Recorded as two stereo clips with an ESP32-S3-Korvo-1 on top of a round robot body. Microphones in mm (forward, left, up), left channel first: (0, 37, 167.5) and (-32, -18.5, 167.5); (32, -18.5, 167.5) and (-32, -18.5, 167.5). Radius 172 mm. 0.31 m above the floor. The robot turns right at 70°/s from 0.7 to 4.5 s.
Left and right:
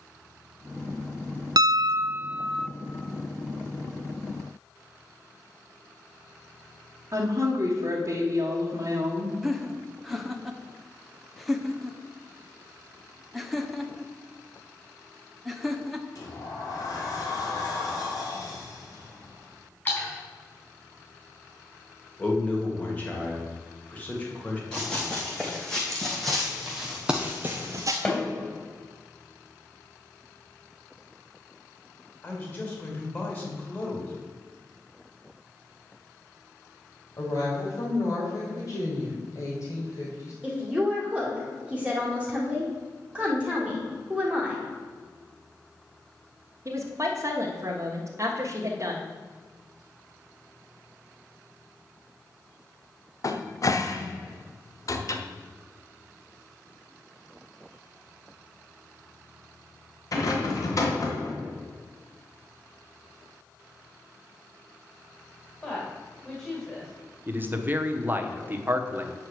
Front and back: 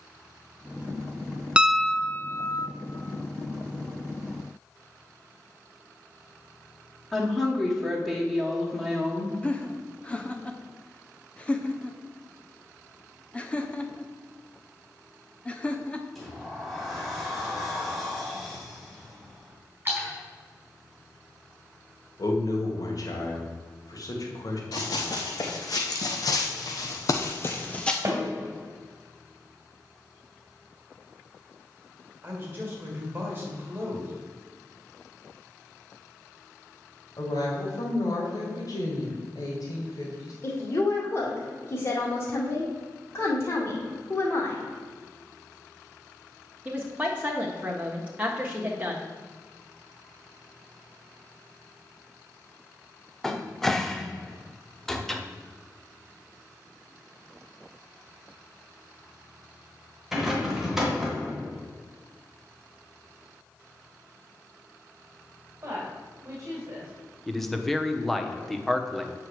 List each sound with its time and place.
1.6 s a piano: 105° right, 0.5 m; by 2.7 s 25° right, 0.5 m
7.1 s a woman speaking: 95° right, 1.9 m
9.4 s laughter: 30° right, 1.4 m
16.1 s a sliding door: 85° left, 2.5 m
19.9 s a splash: 120° left, 4.5 m
22.2 s a man speaking: 5° right, 2.5 m
24.7 s running footsteps: 20° right, 2 m; by 27.9 s 80° right, 0.5 m
28.1 s a snare drum: 130° left, 2.5 m
32.2 s a man speaking: 120° left, 3 m
37.2 s a woman speaking: 25° left, 2 m
40.4 s a woman speaking: 35° right, 2 m
46.6 s a woman speaking: 120° right, 1.4 m
53.2 s a cupboard door: 85° left, 1.1 m
60.1 s a rattle: 95° left, 2 m
65.6 s a woman speaking: 125° left, 3 m
67.3 s a man speaking: 85° right, 1.3 m